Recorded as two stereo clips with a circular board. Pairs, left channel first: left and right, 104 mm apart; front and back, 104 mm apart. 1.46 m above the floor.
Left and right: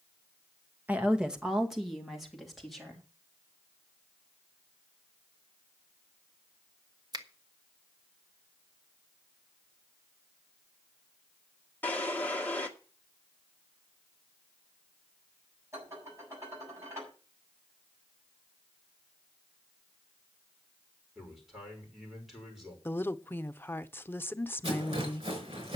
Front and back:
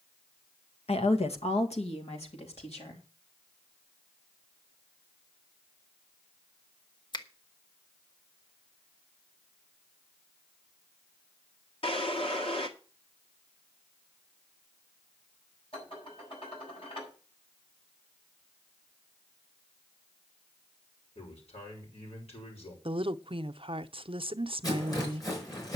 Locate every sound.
0.9 s a woman speaking: 15° right, 1.1 m; by 3.0 s straight ahead, 3.5 m
7.1 s a finger snap: 40° right, 1.3 m
11.8 s a drawer: 20° left, 1.9 m
15.7 s dishes clattering: 25° right, 7 m
21.1 s a man speaking: straight ahead, 6 m
22.9 s a woman speaking: 160° left, 0.7 m
24.6 s a rattle: 50° right, 5 m